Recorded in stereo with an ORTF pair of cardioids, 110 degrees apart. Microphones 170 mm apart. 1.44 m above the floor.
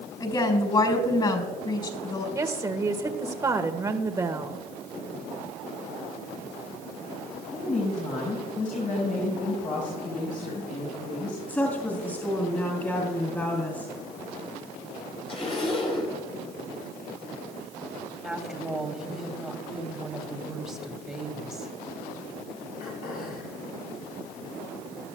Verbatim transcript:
Again, the wide-open mouth reached the... Yes, sir, he has hit the spot and rung the bell. In the meantime, Mister Venn had been prosecuting certain inquiries. Such was the storm now gathering about us. After all, he had not been one of the worst of babies.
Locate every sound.
0.2 s a woman speaking: 30° left, 5 m
2.4 s a woman speaking: 20° right, 1.4 m
7.5 s a woman speaking: 50° left, 5.5 m
11.5 s a woman speaking: 10° left, 3 m
15.3 s a zipper: 35° left, 3.5 m
18.2 s a woman speaking: 5° right, 2 m
22.8 s throat clearing: 65° left, 5 m